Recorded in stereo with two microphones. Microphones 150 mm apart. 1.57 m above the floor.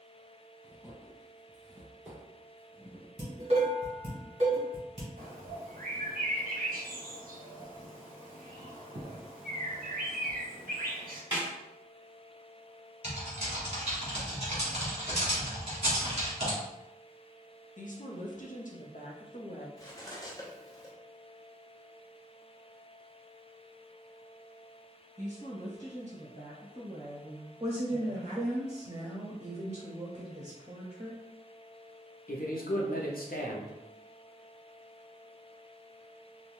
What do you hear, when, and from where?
0.6 s footsteps: 20° left (ahead or behind), 1.8 m; by 3.1 s 15° right (ahead or behind), 1.5 m
3.2 s dishes clattering: 40° right (ahead or behind), 1.3 m
5.2 s a bird: 70° right (ahead or behind), 0.7 m
11.3 s a snare drum: 15° right (ahead or behind), 1.3 m
13.0 s typing on a keyboard: 45° right (ahead or behind), 1.3 m
17.8 s a woman speaking: 60° left (ahead or behind), 0.6 m
19.8 s cutlery clinking: 25° left (ahead or behind), 0.7 m
25.2 s a woman speaking: 50° right (ahead or behind), 1.4 m
27.6 s a woman speaking: 35° right (ahead or behind), 0.6 m
32.3 s a man speaking: 75° left (ahead or behind), 0.6 m